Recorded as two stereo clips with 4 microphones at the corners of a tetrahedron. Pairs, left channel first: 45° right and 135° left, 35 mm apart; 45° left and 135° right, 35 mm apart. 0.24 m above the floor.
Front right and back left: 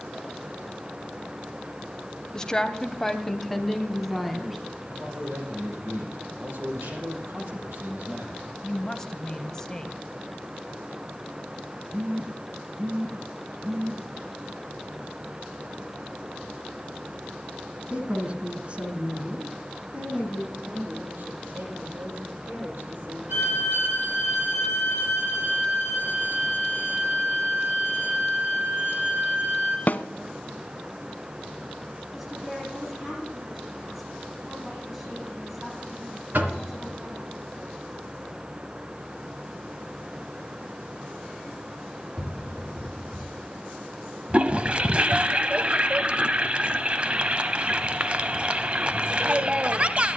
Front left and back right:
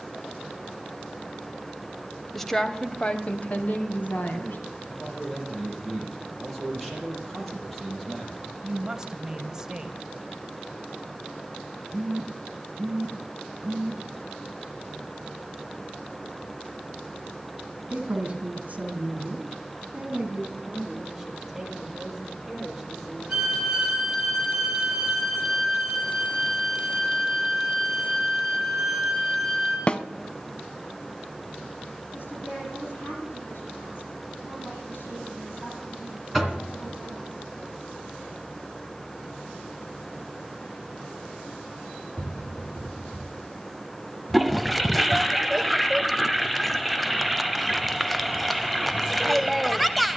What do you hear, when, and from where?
2.3 s a woman speaking: 30° right, 1.0 m; by 4.6 s 50° left, 1.8 m
4.9 s a man speaking: 130° left, 6 m
8.6 s a woman speaking: 90° right, 1.0 m
11.9 s a phone buzzing: 150° left, 3.5 m
17.9 s a man speaking: 175° right, 3 m
20.6 s a woman speaking: 140° left, 8 m
23.3 s a violin: 135° left, 5 m
29.9 s a snare drum: 10° right, 0.6 m
32.1 s a woman speaking: 55° left, 10 m
36.3 s knocking: 130° left, 2.5 m
42.2 s tapping: 70° left, 9 m
44.3 s a toilet flushing: 135° left, 0.6 m